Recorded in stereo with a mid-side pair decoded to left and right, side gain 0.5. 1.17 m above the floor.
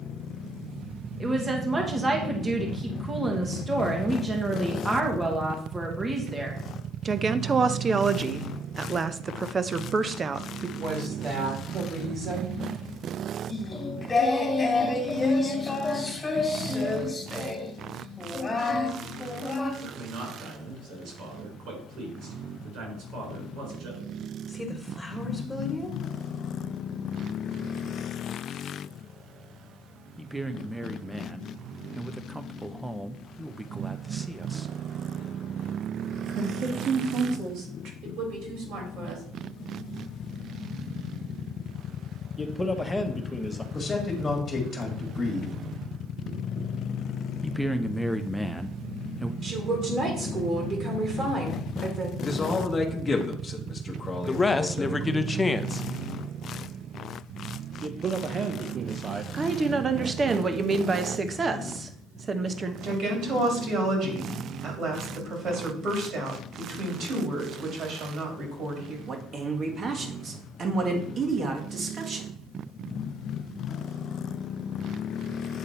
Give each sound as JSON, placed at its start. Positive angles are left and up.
{"t": 1.2, "sound": "a woman speaking", "azimuth_deg": -25, "distance_m": 1.3}
{"t": 7.0, "sound": "a woman speaking", "azimuth_deg": -35, "distance_m": 0.7}
{"t": 10.8, "sound": "a woman speaking", "azimuth_deg": -55, "distance_m": 2.5}
{"t": 13.5, "sound": "singing", "azimuth_deg": 25, "distance_m": 2.0}
{"t": 19.8, "sound": "a man speaking", "azimuth_deg": -70, "distance_m": 4.0}
{"t": 24.5, "sound": "a woman speaking", "azimuth_deg": 10, "distance_m": 1.9}
{"t": 30.2, "sound": "a man speaking", "azimuth_deg": -10, "distance_m": 0.8}
{"t": 36.3, "sound": "a woman speaking", "azimuth_deg": -70, "distance_m": 2.5}
{"t": 38.0, "sound": "a woman speaking", "azimuth_deg": -70, "distance_m": 3.5}
{"t": 42.4, "sound": "a man speaking", "azimuth_deg": 15, "distance_m": 1.3}
{"t": 43.7, "sound": "a man speaking", "azimuth_deg": 30, "distance_m": 1.8}
{"t": 47.4, "sound": "a man speaking", "azimuth_deg": 0, "distance_m": 0.6}
{"t": 49.4, "sound": "a woman speaking", "azimuth_deg": -45, "distance_m": 2.0}
{"t": 52.2, "sound": "a man speaking", "azimuth_deg": 25, "distance_m": 1.0}
{"t": 54.3, "sound": "a man speaking", "azimuth_deg": 20, "distance_m": 0.7}
{"t": 57.8, "sound": "a man speaking", "azimuth_deg": -40, "distance_m": 0.7}
{"t": 59.3, "sound": "a woman speaking", "azimuth_deg": -30, "distance_m": 1.0}
{"t": 62.8, "sound": "a woman speaking", "azimuth_deg": -60, "distance_m": 3.0}
{"t": 69.1, "sound": "a man speaking", "azimuth_deg": -45, "distance_m": 1.6}